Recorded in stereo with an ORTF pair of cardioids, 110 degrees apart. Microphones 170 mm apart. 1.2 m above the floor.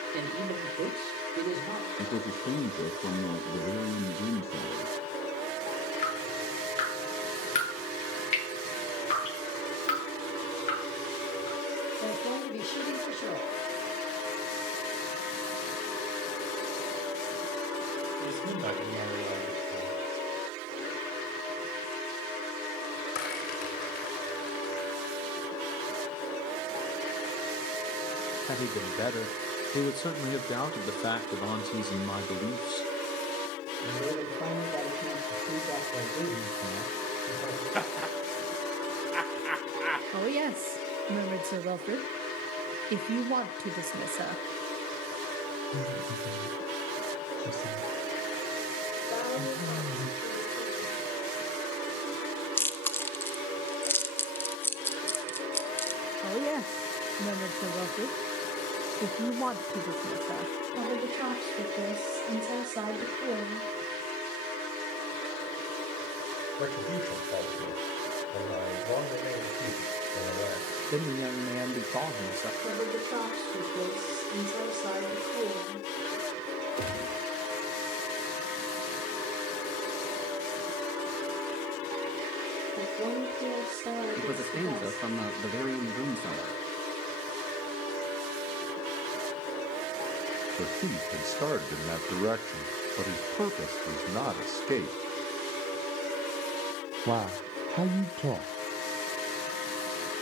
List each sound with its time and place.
0.1 s a man speaking: 65° right, 3 m
2.0 s a man speaking: 40° left, 1.3 m
6.0 s dripping: 45° left, 9.5 m
12.0 s a woman speaking: 40° left, 9.5 m
18.2 s a man speaking: 50° right, 7 m
23.1 s a rattle: 65° left, 4 m
28.5 s a man speaking: 25° left, 1.4 m
33.8 s a man speaking: straight ahead, 6 m
37.7 s laughter: straight ahead, 0.8 m
40.1 s a woman speaking: 60° right, 0.8 m
45.7 s a woman speaking: 60° left, 8 m
49.1 s a woman speaking: 60° left, 4.5 m
52.6 s chewing: 10° left, 1.0 m
56.2 s a woman speaking: straight ahead, 0.6 m
60.7 s a woman speaking: 25° right, 6 m
66.6 s a man speaking: 65° left, 4.5 m
70.9 s a man speaking: 15° right, 1.1 m
72.6 s a woman speaking: 25° right, 4.5 m
76.8 s a gunshot: 60° right, 2.5 m
82.8 s a woman speaking: 25° right, 3.5 m
84.2 s a man speaking: 10° right, 1.3 m
90.6 s a man speaking: 20° right, 1.2 m
97.1 s a man speaking: 30° right, 0.6 m